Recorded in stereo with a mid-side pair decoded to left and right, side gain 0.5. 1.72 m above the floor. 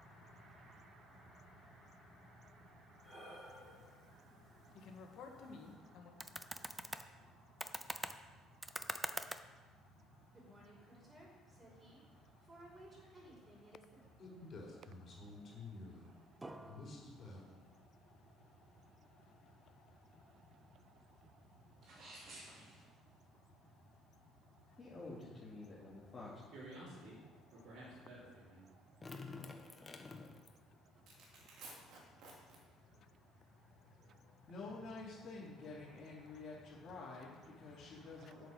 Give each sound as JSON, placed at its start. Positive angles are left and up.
{"t": 3.0, "sound": "breathing", "azimuth_deg": -20, "distance_m": 5.5}
{"t": 4.8, "sound": "a man speaking", "azimuth_deg": 65, "distance_m": 1.9}
{"t": 6.2, "sound": "typing on a keyboard", "azimuth_deg": -10, "distance_m": 0.6}
{"t": 10.3, "sound": "a woman speaking", "azimuth_deg": -30, "distance_m": 6.0}
{"t": 14.2, "sound": "a man speaking", "azimuth_deg": 45, "distance_m": 5.0}
{"t": 16.4, "sound": "a piano", "azimuth_deg": -15, "distance_m": 0.8}
{"t": 21.8, "sound": "a sneeze", "azimuth_deg": -55, "distance_m": 4.0}
{"t": 24.8, "sound": "a man speaking", "azimuth_deg": 30, "distance_m": 2.5}
{"t": 26.5, "sound": "a man speaking", "azimuth_deg": -70, "distance_m": 4.0}
{"t": 29.0, "sound": "dripping", "azimuth_deg": 20, "distance_m": 1.3}
{"t": 31.1, "sound": "tearing paper", "azimuth_deg": -65, "distance_m": 2.5}
{"t": 34.5, "sound": "a woman speaking", "azimuth_deg": 50, "distance_m": 3.0}